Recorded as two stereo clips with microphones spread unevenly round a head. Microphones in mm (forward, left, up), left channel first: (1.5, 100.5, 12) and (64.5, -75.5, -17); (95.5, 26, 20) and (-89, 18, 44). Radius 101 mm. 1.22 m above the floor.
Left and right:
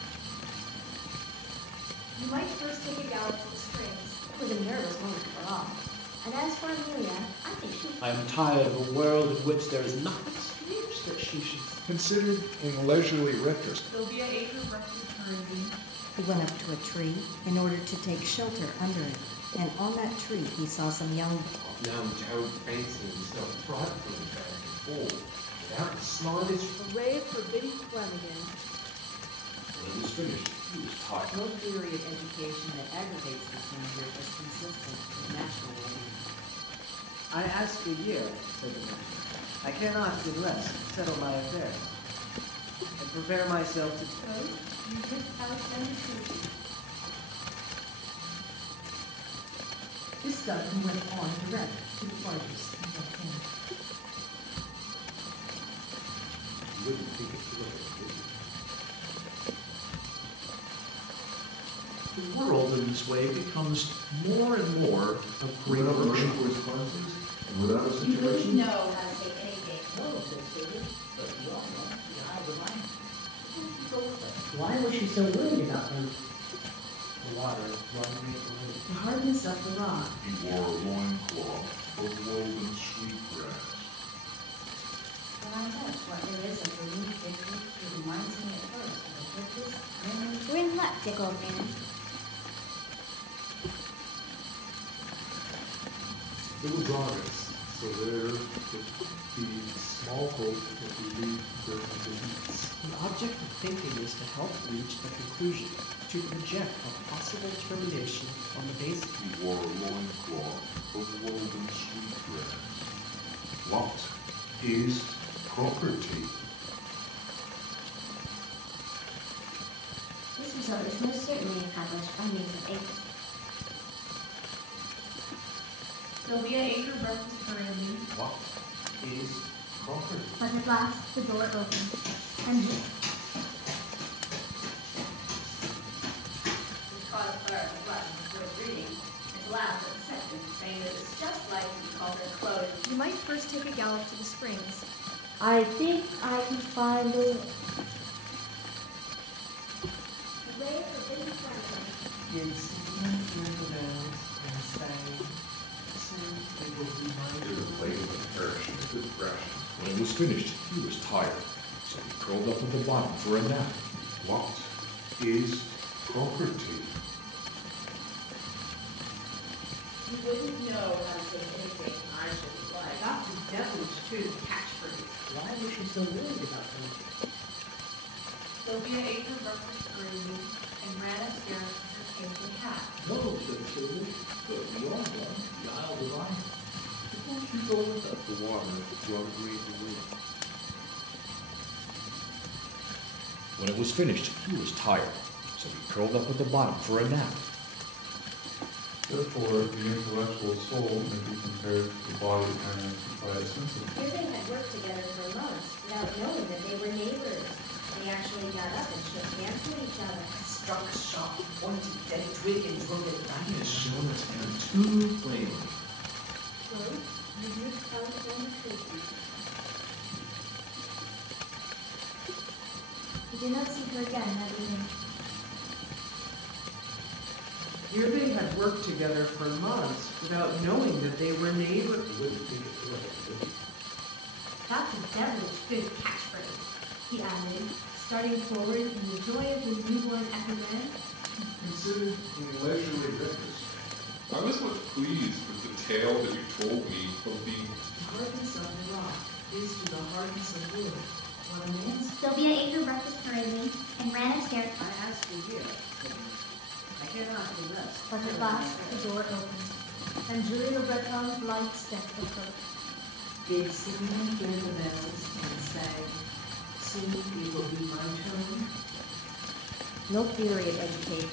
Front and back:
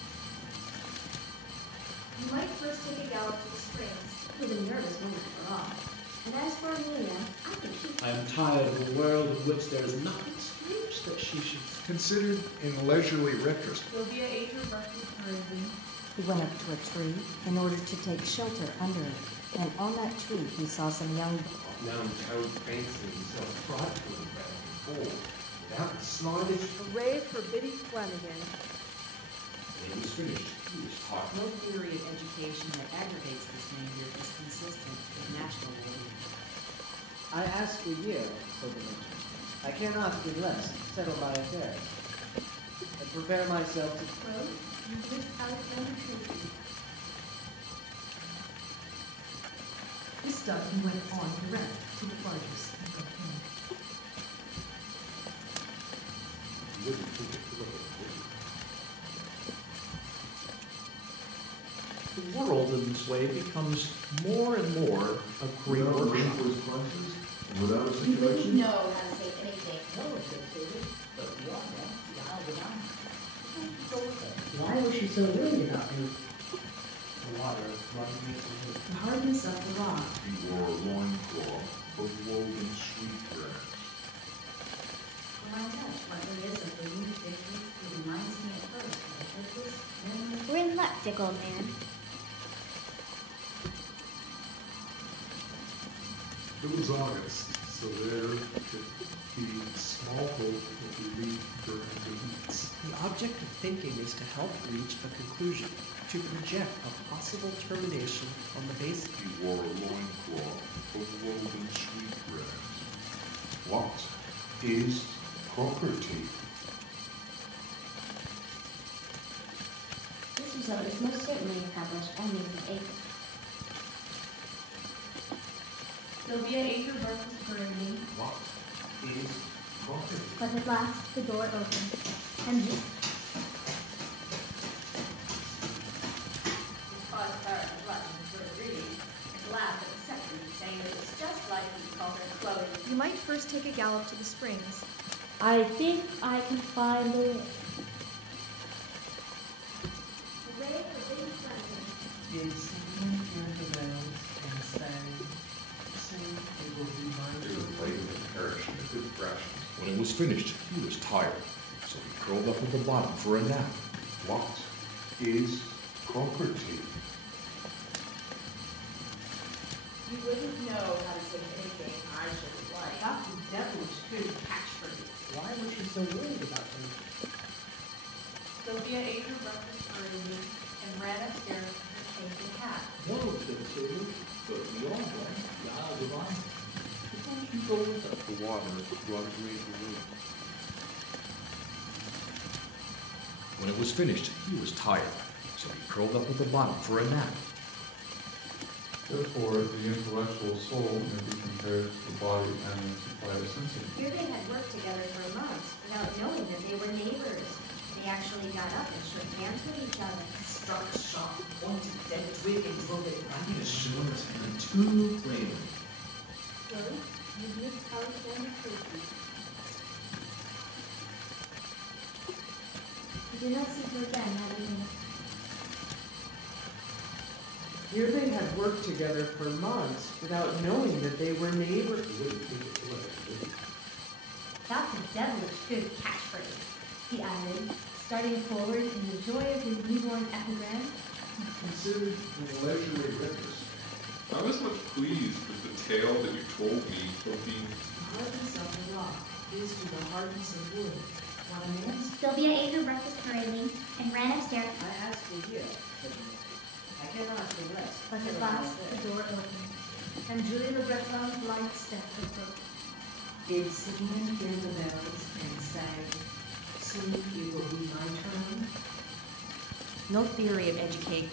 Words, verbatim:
You might first take a gallop to the springs. With a nervous moment for all. And as for Amelia, I think she... I am tired of a world in which there is no excuse that she should... Considered in leisurely retrospect. Sylvia ate her breakfast hurriedly. He went up to a tree in order to take shelter under it. And on that tree he saw some young... I've known Toad Painsley so frightfully bad before, without the slightest... Hooray for Biddy Flanagan. When it was finished, he was hot. No theory of education that aggravates the standard is consistent with national behavior. I ask a year, said the merchant. I cannot, in less, settle my affairs. And prepare myself to... Oh, you missed Alexander Tracy. This done, he went on direct to the barges and got in. You wouldn't think it would, would you? The world in this way becomes more and more a great ocean. We wouldn't know how to say anything. No, they say it, but we all know behind the mountain. Why was she so worried about him? The water running into him. The hardness of the rock. He wore a loincloth of woven sweetgrass. Well, I touch what there is of the new victory. It reminds me at first of the purpose. We're in luck, Dick, old man. It was August, so there could be small hope that we leave during the heats. The object of thinking is to help reach a conclusion, to project a possible termination on the basis. He wore a loincloth of woven sweetgrass. What is property? This result is most certainly accomplished by means of apes. Sylvia ate her breakfast hurriedly. What is property? But at last the door opened, and he... Which caused Clara to blush at the first reading, and laughed at the second, saying that it was just like he called her Chloe. You might first take a gallop to the springs. I think I can find the... Hooray for Biddy Flanagan. Yes, you can hear the bells and sang. It will be my plate of a parachute with rations. When it was finished, he was tired, so he curled up at the bottom for a nap. What is property? You wouldn't know how to say anything I should like. That's the devilish good catchphrase. Why was she so worried about him? Sylvia ate her breakfast hurriedly and ran upstairs to her favorite hat. No, said Sylvia, but we all went. The Isle of Iron. Suppose you go with us. The water runs away the room. When it was finished, he was tired, so he curled up at the bottom for a nap. Therefore, the intellectual soul may be compared to the body animated by a sense of... Here they had worked together for months without knowing that they were neighbors. They actually got up and shook hands with each other. Struck a sharp, pointed dead twig until they banged a short and too plainly. So, you missed Alexander Tracy. You did not see her again that evening. Here they had worked together for months without knowing that they were neighbors. That's a devilish good catchphrase, he added, starting forward in the joy of his newborn epigram. Considered in leisurely retrospect. I was much pleased with the tale that you told me of being... The hardness of the rock is to the hardness of wood. What a man's... Sylvia ate her breakfast hurriedly and ran upstairs. I asked you here, said the merchant. I cannot do less. But at last the door opened, and Julie Le Breton's light step approached. Did singing hear the bells and sang, soon it will be my turn? No theory of education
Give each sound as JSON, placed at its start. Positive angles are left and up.
{"t": 2.2, "sound": "a woman speaking", "azimuth_deg": -20, "distance_m": 2.5}
{"t": 4.3, "sound": "a woman speaking", "azimuth_deg": 20, "distance_m": 1.5}
{"t": 8.0, "sound": "a man speaking", "azimuth_deg": 10, "distance_m": 0.8}
{"t": 10.2, "sound": "a woman speaking", "azimuth_deg": 165, "distance_m": 1.2}
{"t": 11.9, "sound": "a man speaking", "azimuth_deg": -25, "distance_m": 0.7}
{"t": 13.9, "sound": "a woman speaking", "azimuth_deg": -45, "distance_m": 2.5}
{"t": 16.2, "sound": "a woman speaking", "azimuth_deg": 65, "distance_m": 0.5}
{"t": 21.6, "sound": "a man speaking", "azimuth_deg": -15, "distance_m": 3.5}
{"t": 26.8, "sound": "a woman speaking", "azimuth_deg": 80, "distance_m": 0.5}
{"t": 29.8, "sound": "a man speaking", "azimuth_deg": 40, "distance_m": 1.8}
{"t": 31.3, "sound": "a woman speaking", "azimuth_deg": -165, "distance_m": 0.9}
{"t": 37.3, "sound": "a man speaking", "azimuth_deg": 115, "distance_m": 1.1}
{"t": 44.2, "sound": "a woman speaking", "azimuth_deg": 160, "distance_m": 1.4}
{"t": 50.2, "sound": "a woman speaking", "azimuth_deg": -165, "distance_m": 1.2}
{"t": 56.7, "sound": "a man speaking", "azimuth_deg": -115, "distance_m": 0.7}
{"t": 62.2, "sound": "a man speaking", "azimuth_deg": -100, "distance_m": 0.8}
{"t": 65.7, "sound": "a man speaking", "azimuth_deg": 0, "distance_m": 1.8}
{"t": 68.0, "sound": "a woman speaking", "azimuth_deg": 170, "distance_m": 2.0}
{"t": 69.9, "sound": "a man speaking", "azimuth_deg": 85, "distance_m": 1.5}
{"t": 74.5, "sound": "a woman speaking", "azimuth_deg": 30, "distance_m": 1.4}
{"t": 77.2, "sound": "a man speaking", "azimuth_deg": -50, "distance_m": 3.0}
{"t": 78.9, "sound": "a woman speaking", "azimuth_deg": 145, "distance_m": 1.3}
{"t": 80.2, "sound": "a man speaking", "azimuth_deg": 10, "distance_m": 2.5}
{"t": 85.4, "sound": "a woman speaking", "azimuth_deg": -5, "distance_m": 4.0}
{"t": 90.5, "sound": "a woman speaking", "azimuth_deg": 150, "distance_m": 0.5}
{"t": 96.6, "sound": "a man speaking", "azimuth_deg": -150, "distance_m": 0.8}
{"t": 102.8, "sound": "a man speaking", "azimuth_deg": 160, "distance_m": 0.7}
{"t": 109.2, "sound": "a man speaking", "azimuth_deg": -130, "distance_m": 0.8}
{"t": 113.7, "sound": "a man speaking", "azimuth_deg": 125, "distance_m": 1.0}
{"t": 120.4, "sound": "a woman speaking", "azimuth_deg": 115, "distance_m": 1.4}
{"t": 126.3, "sound": "a woman speaking", "azimuth_deg": -50, "distance_m": 3.0}
{"t": 128.1, "sound": "a man speaking", "azimuth_deg": 35, "distance_m": 2.0}
{"t": 130.4, "sound": "a woman speaking", "azimuth_deg": -75, "distance_m": 0.6}
{"t": 131.7, "sound": "running footsteps", "azimuth_deg": 145, "distance_m": 1.7}
{"t": 136.9, "sound": "a woman speaking", "azimuth_deg": 110, "distance_m": 3.0}
{"t": 142.8, "sound": "a woman speaking", "azimuth_deg": 155, "distance_m": 0.5}
{"t": 145.4, "sound": "a woman speaking", "azimuth_deg": -120, "distance_m": 0.5}
{"t": 150.4, "sound": "a woman speaking", "azimuth_deg": 150, "distance_m": 1.4}
{"t": 152.3, "sound": "a woman speaking", "azimuth_deg": 150, "distance_m": 3.0}
{"t": 157.4, "sound": "a man speaking", "azimuth_deg": 110, "distance_m": 3.5}
{"t": 159.8, "sound": "a man speaking", "azimuth_deg": 155, "distance_m": 0.7}
{"t": 164.2, "sound": "a man speaking", "azimuth_deg": -65, "distance_m": 1.5}
{"t": 170.1, "sound": "a woman speaking", "azimuth_deg": 95, "distance_m": 2.0}
{"t": 173.0, "sound": "a woman speaking", "azimuth_deg": -30, "distance_m": 2.0}
{"t": 175.3, "sound": "a woman speaking", "azimuth_deg": 70, "distance_m": 1.1}
{"t": 178.7, "sound": "a woman speaking", "azimuth_deg": 105, "distance_m": 3.0}
{"t": 183.0, "sound": "a man speaking", "azimuth_deg": 140, "distance_m": 1.5}
{"t": 188.3, "sound": "a man speaking", "azimuth_deg": 75, "distance_m": 0.8}
{"t": 193.6, "sound": "a man speaking", "azimuth_deg": -20, "distance_m": 0.5}
{"t": 199.1, "sound": "a man speaking", "azimuth_deg": 65, "distance_m": 1.9}
{"t": 203.9, "sound": "a woman speaking", "azimuth_deg": 180, "distance_m": 1.2}
{"t": 210.3, "sound": "a man speaking", "azimuth_deg": -40, "distance_m": 3.0}
{"t": 213.5, "sound": "a man speaking", "azimuth_deg": -10, "distance_m": 1.9}
{"t": 216.7, "sound": "a woman speaking", "azimuth_deg": -105, "distance_m": 0.9}
{"t": 223.3, "sound": "a woman speaking", "azimuth_deg": 5, "distance_m": 1.8}
{"t": 227.9, "sound": "a woman speaking", "azimuth_deg": -70, "distance_m": 1.1}
{"t": 232.1, "sound": "a man speaking", "azimuth_deg": 130, "distance_m": 3.0}
{"t": 234.7, "sound": "a woman speaking", "azimuth_deg": -85, "distance_m": 1.2}
{"t": 241.6, "sound": "a man speaking", "azimuth_deg": 150, "distance_m": 1.3}
{"t": 244.3, "sound": "a man speaking", "azimuth_deg": -25, "distance_m": 1.6}
{"t": 248.0, "sound": "a woman speaking", "azimuth_deg": 135, "distance_m": 4.0}
{"t": 252.2, "sound": "a woman speaking", "azimuth_deg": 145, "distance_m": 0.7}
{"t": 254.8, "sound": "a man speaking", "azimuth_deg": -45, "distance_m": 1.1}
{"t": 258.1, "sound": "a woman speaking", "azimuth_deg": 40, "distance_m": 1.4}
{"t": 263.4, "sound": "a woman speaking", "azimuth_deg": 130, "distance_m": 2.5}
{"t": 270.1, "sound": "a woman speaking", "azimuth_deg": -175, "distance_m": 0.6}